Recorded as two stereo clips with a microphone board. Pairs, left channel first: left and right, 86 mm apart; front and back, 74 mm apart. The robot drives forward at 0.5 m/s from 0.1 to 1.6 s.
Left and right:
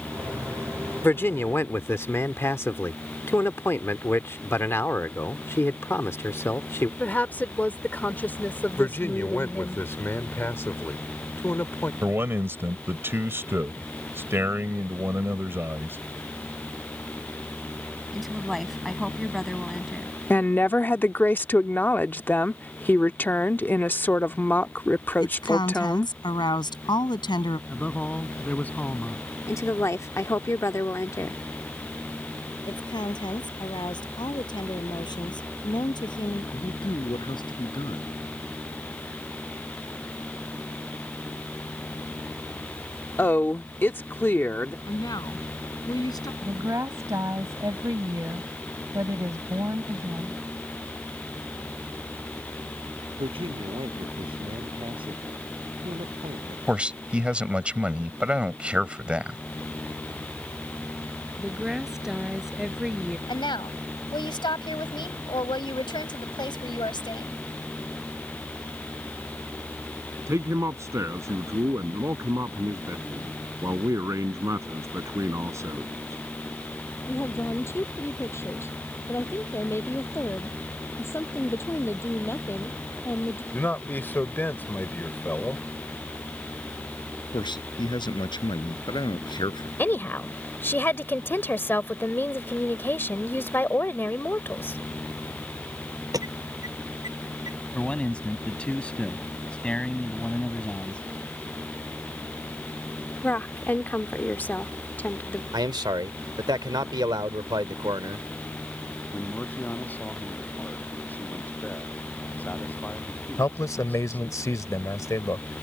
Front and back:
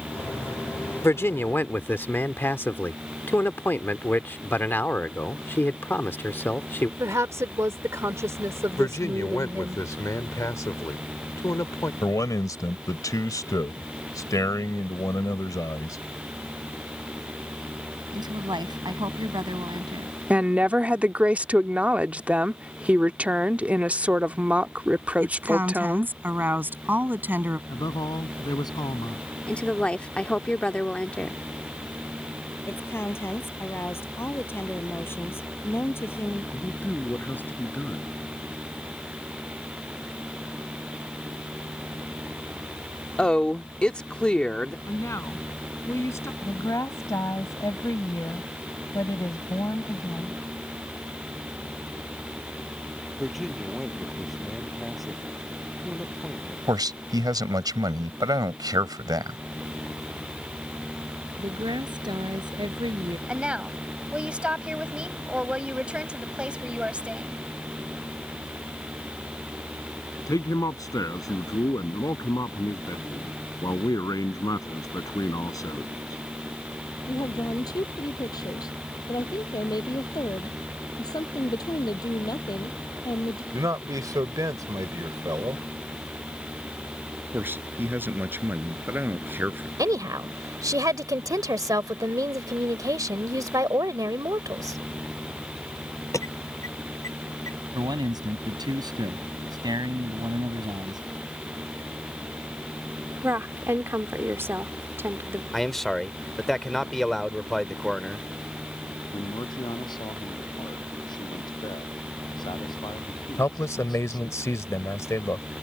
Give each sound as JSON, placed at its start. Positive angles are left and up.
{"t": 1.0, "sound": "a man speaking", "azimuth_deg": 35}
{"t": 7.0, "sound": "a woman speaking", "azimuth_deg": 155}
{"t": 8.8, "sound": "a man speaking", "azimuth_deg": 35}
{"t": 12.0, "sound": "a man speaking", "azimuth_deg": -30}
{"t": 18.1, "sound": "a woman speaking", "azimuth_deg": 180}
{"t": 20.3, "sound": "a woman speaking", "azimuth_deg": 135}
{"t": 25.2, "sound": "a woman speaking", "azimuth_deg": 120}
{"t": 27.7, "sound": "a man speaking", "azimuth_deg": 20}
{"t": 29.5, "sound": "a woman speaking", "azimuth_deg": 65}
{"t": 32.7, "sound": "a woman speaking", "azimuth_deg": 60}
{"t": 36.5, "sound": "a man speaking", "azimuth_deg": 65}
{"t": 43.2, "sound": "a woman speaking", "azimuth_deg": 60}
{"t": 44.9, "sound": "a woman speaking", "azimuth_deg": 50}
{"t": 46.4, "sound": "a woman speaking", "azimuth_deg": -40}
{"t": 53.2, "sound": "a man speaking", "azimuth_deg": -90}
{"t": 56.7, "sound": "a man speaking", "azimuth_deg": -165}
{"t": 61.4, "sound": "a woman speaking", "azimuth_deg": -175}
{"t": 63.3, "sound": "a woman speaking", "azimuth_deg": 105}
{"t": 70.3, "sound": "a man speaking", "azimuth_deg": -35}
{"t": 77.1, "sound": "a woman speaking", "azimuth_deg": 30}
{"t": 83.5, "sound": "a man speaking", "azimuth_deg": 155}
{"t": 87.3, "sound": "a man speaking", "azimuth_deg": 120}
{"t": 89.8, "sound": "a woman speaking", "azimuth_deg": 155}
{"t": 96.1, "sound": "an alarm", "azimuth_deg": -45}
{"t": 97.8, "sound": "a man speaking", "azimuth_deg": 165}
{"t": 103.2, "sound": "a woman speaking", "azimuth_deg": 150}
{"t": 105.5, "sound": "a man speaking", "azimuth_deg": -85}
{"t": 109.1, "sound": "a man speaking", "azimuth_deg": 20}
{"t": 113.4, "sound": "a man speaking", "azimuth_deg": 45}